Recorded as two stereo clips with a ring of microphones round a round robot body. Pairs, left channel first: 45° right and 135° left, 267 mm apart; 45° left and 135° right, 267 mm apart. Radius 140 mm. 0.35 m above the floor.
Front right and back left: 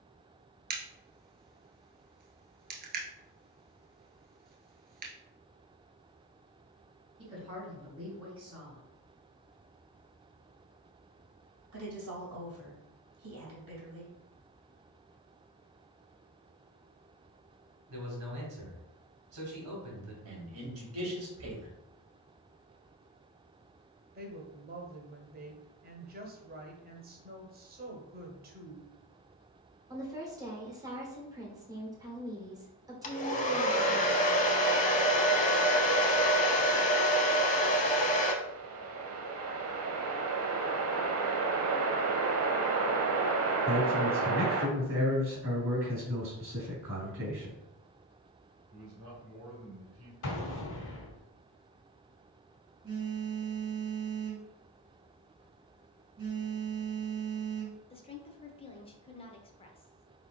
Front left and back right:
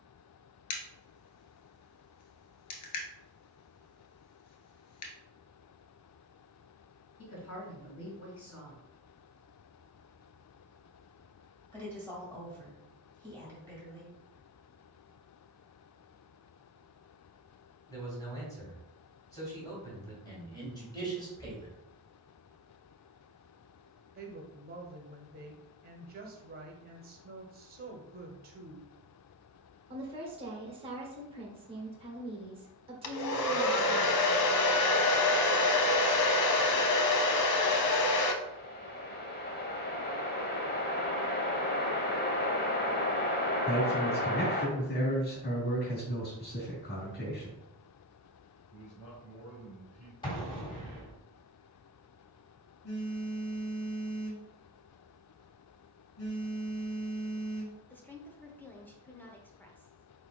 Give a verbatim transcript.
an injudicious paler. On the first day, a Saracen prince named Palamedes obtained the reward. But from its connection with Arabs, our work has no specific connotation. The strength of her feeling she could not express.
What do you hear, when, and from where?
0.7 s a crack: 80° left, 1.2 m
7.2 s a woman speaking: 65° left, 2 m
11.7 s a woman speaking: 125° left, 2 m
17.9 s a man speaking: 120° left, 2.5 m
20.2 s a man speaking: 115° left, 2.5 m
24.1 s a woman speaking: straight behind, 1.2 m
29.9 s a woman speaking: 170° right, 1.4 m
33.0 s a hair dryer: 20° left, 0.6 m
38.4 s a whoosh: 100° left, 0.7 m
43.7 s a man speaking: 95° left, 2.5 m
48.7 s a man speaking: 105° left, 2.5 m
50.2 s an explosion: 25° right, 2.0 m
52.8 s a phone buzzing: 65° left, 2.5 m
57.9 s a woman speaking: 25° right, 0.8 m